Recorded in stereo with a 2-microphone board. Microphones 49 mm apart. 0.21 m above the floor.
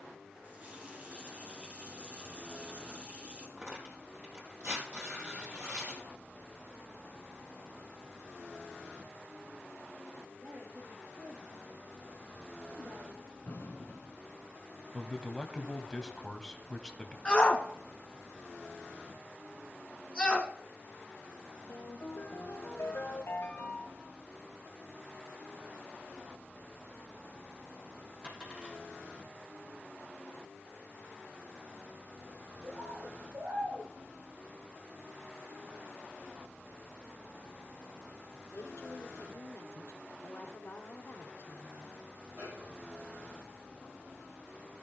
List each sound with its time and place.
0.4 s a running tap: 35° right (ahead or behind), 2 m
3.6 s tearing paper: 40° right (ahead or behind), 4 m
10.2 s a woman speaking: 45° right (ahead or behind), 9 m
13.4 s an explosion: 45° left (ahead or behind), 1.6 m
14.9 s a man speaking: 15° left (ahead or behind), 1.0 m
17.2 s a shout: 20° left (ahead or behind), 2.5 m
21.7 s a ringtone: 60° left (ahead or behind), 1.9 m
28.2 s a dropped coin: 25° right (ahead or behind), 5 m
32.6 s a bird: 80° right, 8.5 m
38.5 s a woman speaking: 65° left (ahead or behind), 2 m
42.4 s a snare drum: 70° right (ahead or behind), 9.5 m